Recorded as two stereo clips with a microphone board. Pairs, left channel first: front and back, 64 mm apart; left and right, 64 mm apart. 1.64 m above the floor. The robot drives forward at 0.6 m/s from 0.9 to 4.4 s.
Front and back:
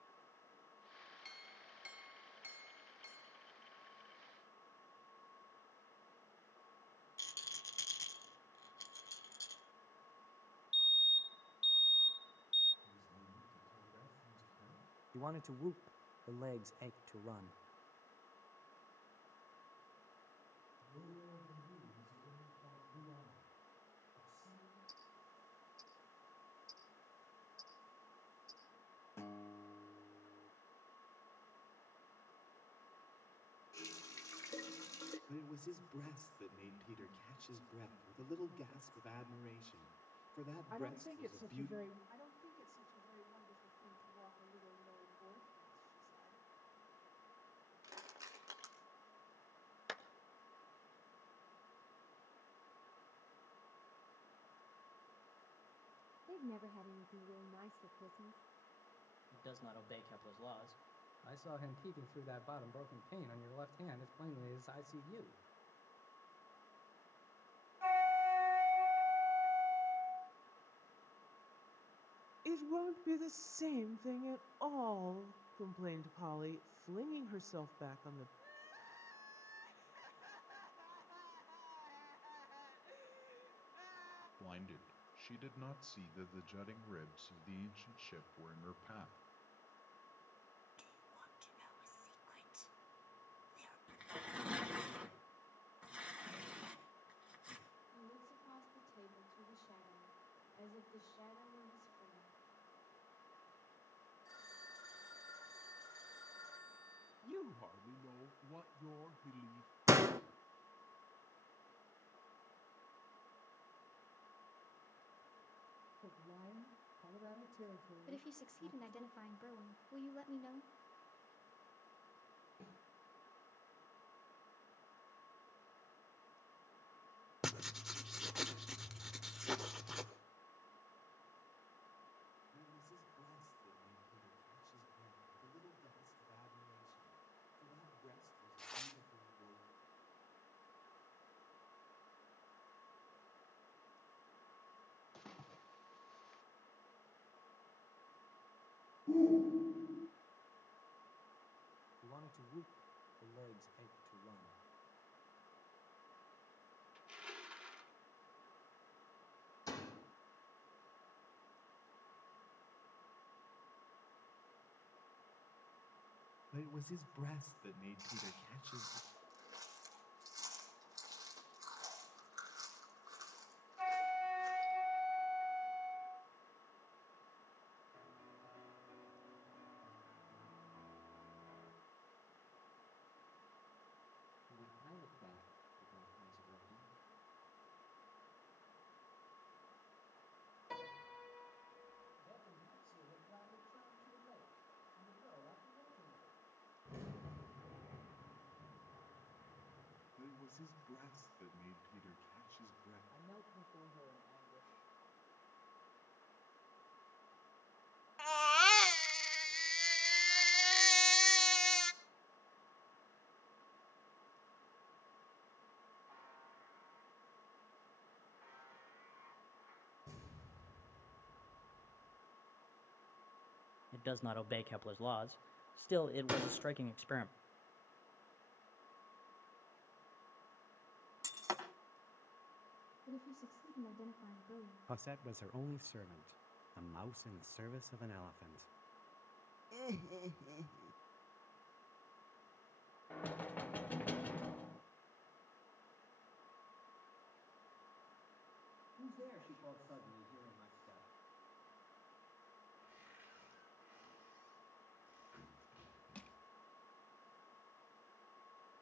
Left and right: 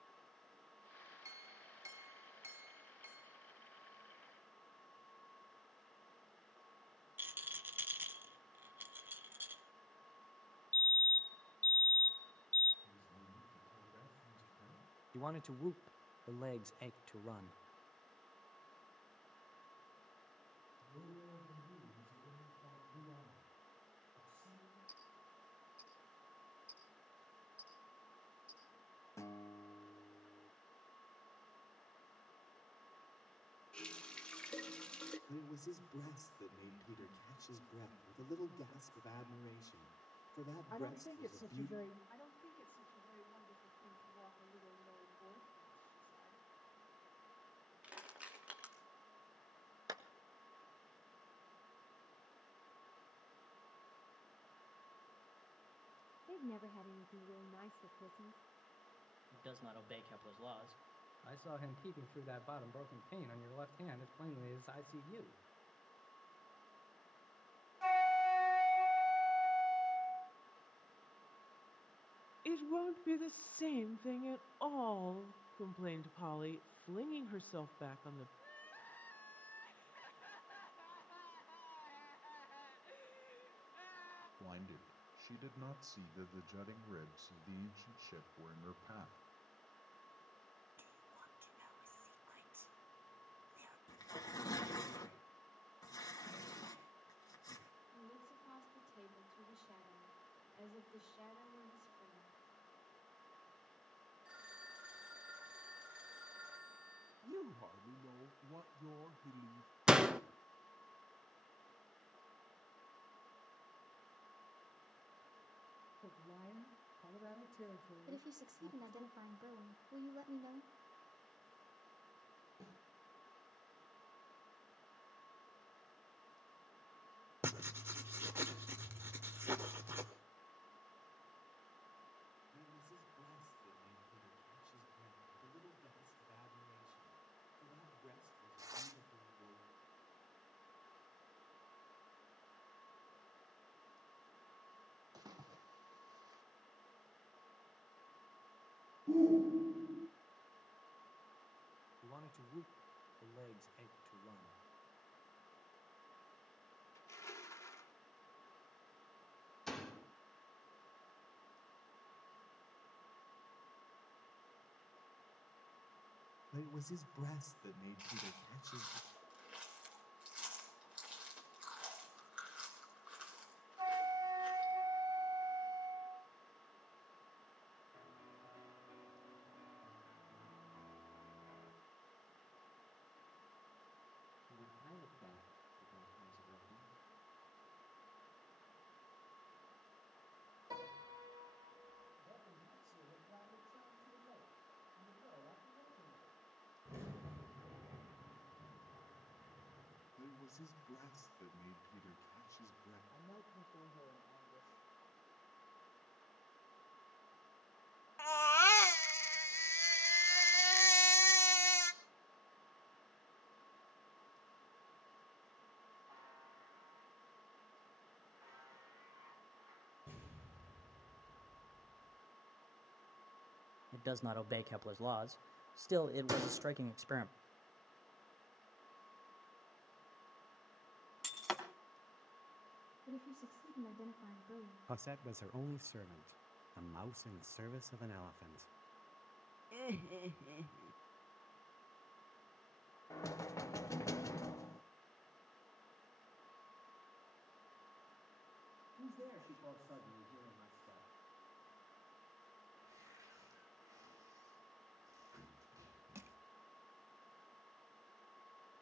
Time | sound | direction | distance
1.2 | a clink | 85° right | 1.0 m
7.2 | a rattle | 35° right | 0.9 m
10.7 | a fire alarm | 115° left | 0.6 m
12.8 | a man speaking | 155° right | 7.5 m
15.1 | a man speaking | 165° left | 0.7 m
20.8 | a man speaking | 145° right | 8 m
24.9 | ticking | 160° right | 5 m
29.2 | a guitar | 50° left | 0.7 m
33.7 | a running tap | 15° left | 1.7 m
35.3 | a man speaking | 70° left | 4 m
40.7 | a woman speaking | 115° left | 1.6 m
42.1 | a woman speaking | 155° left | 3.5 m
47.8 | crushing | 160° right | 3.5 m
49.9 | a clap | 85° right | 1.6 m
56.3 | a woman speaking | 150° left | 0.5 m
59.3 | a man speaking | 20° right | 1.9 m
61.2 | a man speaking | 25° left | 1.4 m
67.8 | a flute | straight behind | 0.8 m
72.5 | a woman speaking | 155° left | 0.7 m
78.4 | crying | 150° left | 1.1 m
84.4 | a man speaking | 75° right | 1.3 m
90.8 | whispering | 110° right | 0.6 m
93.9 | tearing paper | 110° left | 2.5 m
97.9 | a woman speaking | 10° right | 4 m
104.2 | a phone ringing | 20° right | 4.5 m
107.2 | a man speaking | 105° right | 0.7 m
109.9 | a door slam | 165° right | 1.0 m
116.0 | a woman speaking | 170° left | 2.0 m
118.1 | a woman speaking | 80° right | 1.3 m
122.6 | a snare drum | 120° right | 8 m
127.4 | writing | 100° right | 1.5 m
132.5 | a man speaking | 20° right | 4.5 m
138.6 | tearing paper | 75° right | 0.7 m
145.1 | a splash | 80° right | 1.4 m
149.1 | a shout | 50° right | 1.2 m
152.0 | a man speaking | 10° left | 1.4 m
156.9 | crushing | 110° left | 1.7 m
159.7 | a door slam | 5° left | 3.5 m
166.5 | a man speaking | 65° left | 1.5 m
168.0 | chewing | 165° right | 6 m
173.8 | a flute | 100° right | 0.5 m
177.9 | a piano | 135° right | 6 m
184.5 | a man speaking | 20° left | 3 m
190.7 | a piano | 95° right | 4 m
192.2 | a man speaking | 75° right | 8 m
196.8 | a crack | 130° right | 7.5 m
200.2 | a man speaking | 55° left | 2.5 m
203.1 | a man speaking | 105° left | 1.9 m
208.2 | a baby crying | 75° left | 0.9 m
216.1 | a buzzer | 120° right | 9 m
220.1 | an explosion | 145° right | 7 m
223.9 | a man speaking | 55° right | 0.5 m
226.3 | a door slam | 110° right | 4.5 m
231.2 | breaking glass | straight behind | 3 m
233.1 | a woman speaking | 15° right | 2.5 m
234.9 | a man speaking | 130° right | 0.5 m
239.7 | laughter | 150° right | 0.5 m
243.1 | knocking | 60° left | 0.9 m
249.0 | a man speaking | 125° right | 3.5 m
252.8 | a cupboard door | 120° right | 6 m
256.1 | crushing | 60° right | 1.0 m